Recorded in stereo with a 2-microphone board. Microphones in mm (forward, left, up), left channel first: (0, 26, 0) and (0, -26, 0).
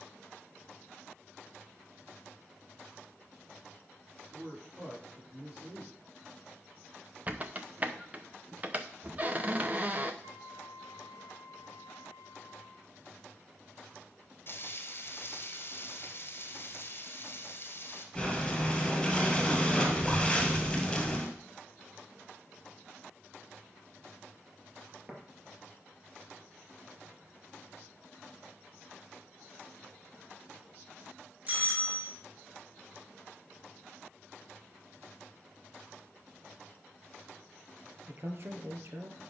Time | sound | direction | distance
4.3 | a man speaking | 40° right (ahead or behind) | 7 m
7.3 | a squeak | 30° right (ahead or behind) | 0.9 m
10.2 | a flute | 55° right (ahead or behind) | 1.8 m
14.5 | frying | 45° left (ahead or behind) | 1.5 m
18.1 | breathing | 10° left (ahead or behind) | 2 m
25.1 | tapping | 20° right (ahead or behind) | 2.5 m
31.5 | a doorbell | 30° right (ahead or behind) | 1.9 m
38.1 | a man speaking | 50° right (ahead or behind) | 1.8 m